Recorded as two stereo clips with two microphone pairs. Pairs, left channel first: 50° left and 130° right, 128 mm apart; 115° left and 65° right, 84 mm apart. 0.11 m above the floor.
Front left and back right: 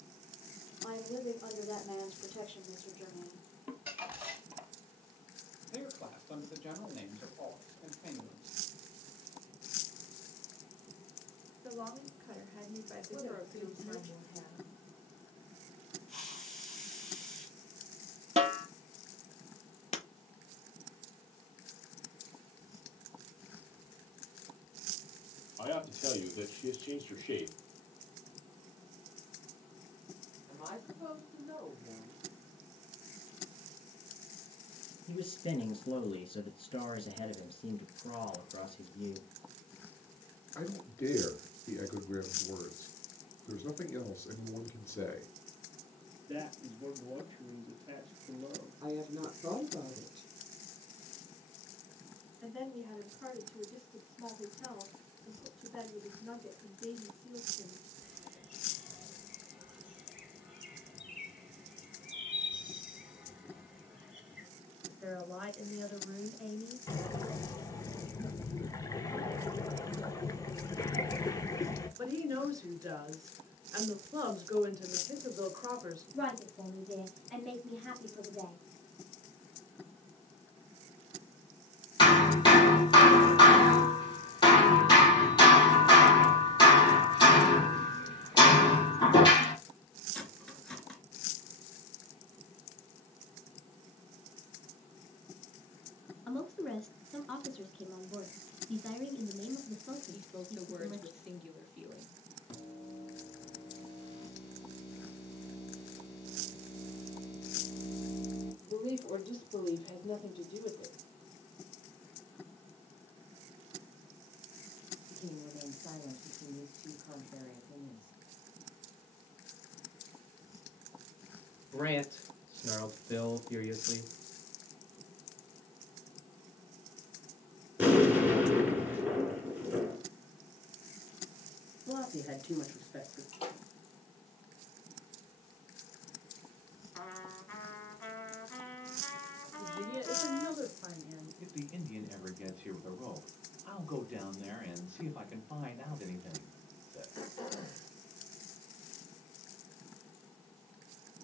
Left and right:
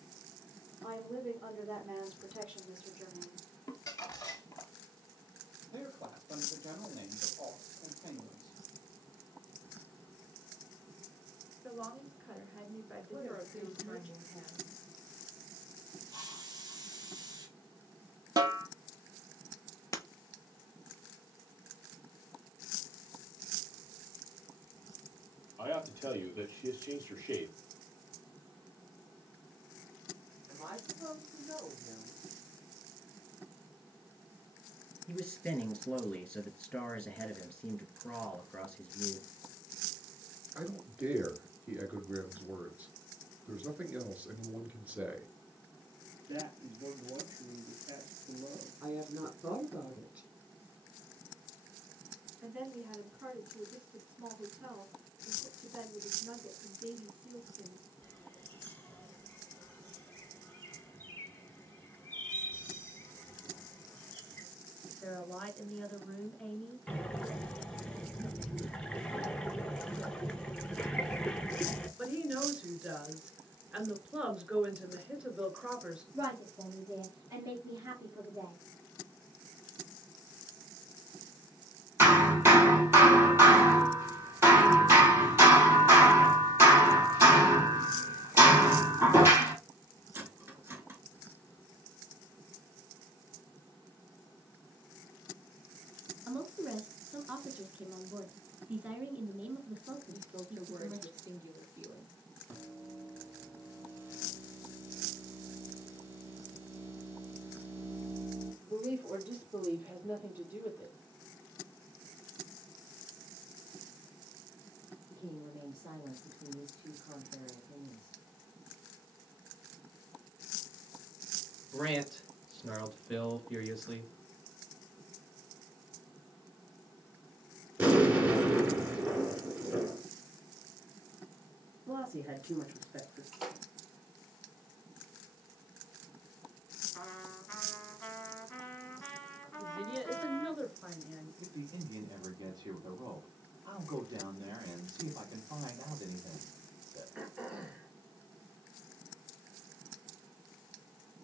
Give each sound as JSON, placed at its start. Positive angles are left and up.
{"t": 0.8, "sound": "a woman speaking", "azimuth_deg": 10, "distance_m": 2.5}
{"t": 3.7, "sound": "crumpling", "azimuth_deg": 160, "distance_m": 0.7}
{"t": 5.7, "sound": "a man speaking", "azimuth_deg": -35, "distance_m": 3.0}
{"t": 11.6, "sound": "a woman speaking", "azimuth_deg": -105, "distance_m": 1.2}
{"t": 13.1, "sound": "a woman speaking", "azimuth_deg": 5, "distance_m": 2.0}
{"t": 16.1, "sound": "a hiss", "azimuth_deg": -40, "distance_m": 1.7}
{"t": 18.4, "sound": "a snare drum", "azimuth_deg": -100, "distance_m": 0.6}
{"t": 19.9, "sound": "breaking glass", "azimuth_deg": 70, "distance_m": 0.7}
{"t": 25.6, "sound": "a man speaking", "azimuth_deg": -10, "distance_m": 3.0}
{"t": 30.5, "sound": "a woman speaking", "azimuth_deg": -95, "distance_m": 1.7}
{"t": 35.1, "sound": "a man speaking", "azimuth_deg": 50, "distance_m": 1.8}
{"t": 40.5, "sound": "a man speaking", "azimuth_deg": -10, "distance_m": 1.4}
{"t": 46.3, "sound": "a man speaking", "azimuth_deg": -80, "distance_m": 2.5}
{"t": 48.8, "sound": "a woman speaking", "azimuth_deg": -120, "distance_m": 1.6}
{"t": 52.4, "sound": "a woman speaking", "azimuth_deg": -45, "distance_m": 1.4}
{"t": 58.0, "sound": "a bird", "azimuth_deg": 155, "distance_m": 1.0}
{"t": 64.9, "sound": "a woman speaking", "azimuth_deg": 155, "distance_m": 1.1}
{"t": 66.9, "sound": "breathing", "azimuth_deg": 60, "distance_m": 0.6}
{"t": 72.0, "sound": "a woman speaking", "azimuth_deg": -125, "distance_m": 1.2}
{"t": 76.1, "sound": "a woman speaking", "azimuth_deg": -45, "distance_m": 2.0}
{"t": 82.0, "sound": "hammering", "azimuth_deg": -5, "distance_m": 2.5}
{"t": 90.1, "sound": "cutlery clinking", "azimuth_deg": -35, "distance_m": 0.9}
{"t": 96.3, "sound": "a woman speaking", "azimuth_deg": -35, "distance_m": 1.1}
{"t": 100.1, "sound": "a woman speaking", "azimuth_deg": -50, "distance_m": 1.8}
{"t": 102.5, "sound": "a microwave", "azimuth_deg": 0, "distance_m": 3.0}
{"t": 108.6, "sound": "a woman speaking", "azimuth_deg": 0, "distance_m": 3.0}
{"t": 115.1, "sound": "a woman speaking", "azimuth_deg": -55, "distance_m": 1.9}
{"t": 121.7, "sound": "a man speaking", "azimuth_deg": 30, "distance_m": 1.3}
{"t": 127.8, "sound": "an explosion", "azimuth_deg": -85, "distance_m": 1.5}
{"t": 131.9, "sound": "a woman speaking", "azimuth_deg": -35, "distance_m": 1.4}
{"t": 133.3, "sound": "a splash", "azimuth_deg": 25, "distance_m": 1.1}
{"t": 136.9, "sound": "a trumpet", "azimuth_deg": 85, "distance_m": 1.3}
{"t": 139.6, "sound": "a woman speaking", "azimuth_deg": -155, "distance_m": 1.2}
{"t": 141.4, "sound": "a man speaking", "azimuth_deg": -50, "distance_m": 1.9}
{"t": 147.2, "sound": "throat clearing", "azimuth_deg": 10, "distance_m": 1.7}